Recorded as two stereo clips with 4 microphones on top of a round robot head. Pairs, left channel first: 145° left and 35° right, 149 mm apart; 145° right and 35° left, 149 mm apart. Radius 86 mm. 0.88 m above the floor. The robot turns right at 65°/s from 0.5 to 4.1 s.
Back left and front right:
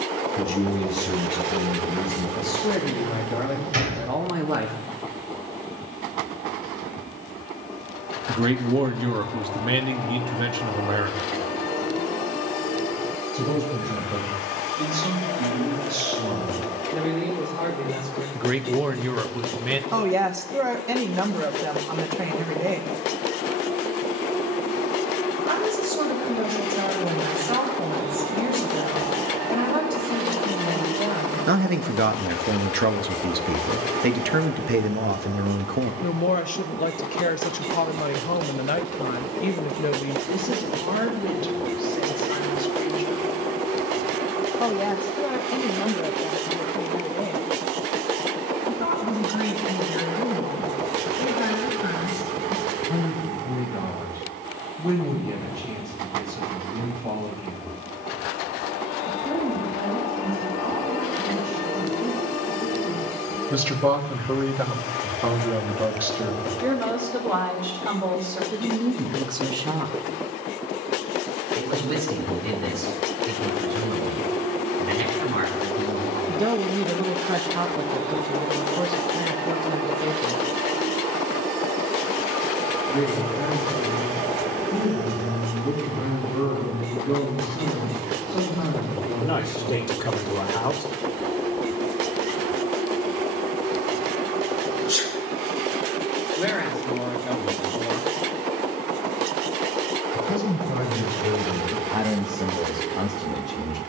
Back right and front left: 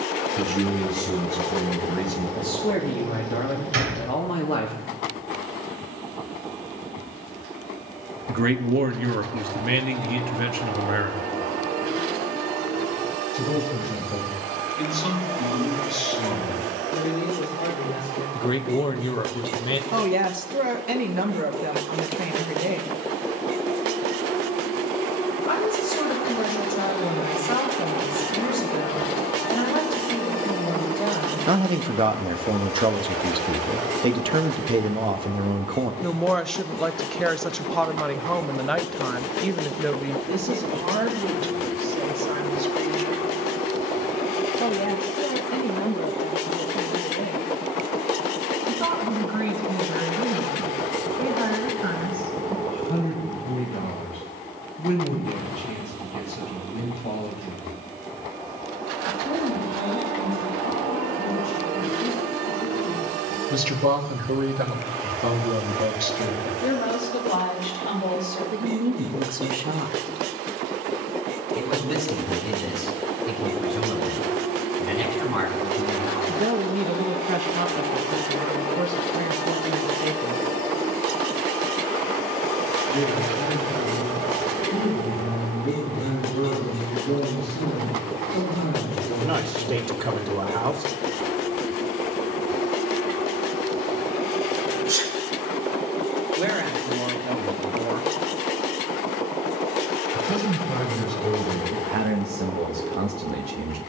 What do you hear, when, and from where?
0.4 s a man speaking: 115° left, 5 m; by 2.2 s 130° right, 5 m
2.3 s a man speaking: 150° left, 1.6 m; by 4.7 s 95° right, 1.6 m
3.7 s a gunshot: straight ahead, 2.5 m; by 4.1 s 25° left, 2.5 m
8.3 s a man speaking: 25° left, 1.3 m
13.3 s a man speaking: 95° right, 4 m
14.8 s a man speaking: 60° right, 7 m
16.9 s a man speaking: 115° right, 2.5 m
18.3 s a man speaking: 110° right, 0.9 m
19.9 s a woman speaking: 35° left, 1.7 m
25.4 s a woman speaking: 90° right, 6 m
31.5 s a man speaking: 25° right, 0.8 m
36.0 s a woman speaking: 125° left, 0.7 m
40.3 s a woman speaking: 15° right, 2.5 m
44.6 s a woman speaking: 135° right, 0.8 m
48.7 s a woman speaking: 45° right, 7 m
52.6 s a man speaking: 100° right, 5 m
59.0 s a woman speaking: 100° right, 6.5 m
63.5 s a man speaking: 45° left, 1.7 m
66.6 s a woman speaking: 110° right, 3.5 m
68.5 s a woman speaking: 25° left, 1.4 m
71.5 s a man speaking: 55° right, 7.5 m
76.3 s a man speaking: 25° left, 0.9 m
82.9 s a man speaking: 120° right, 6 m
89.2 s a man speaking: 85° left, 2 m
94.9 s a sneeze: 35° right, 4.5 m
96.4 s a woman speaking: 55° left, 1.9 m
100.1 s a man speaking: 65° right, 3 m
101.7 s a man speaking: 30° left, 0.9 m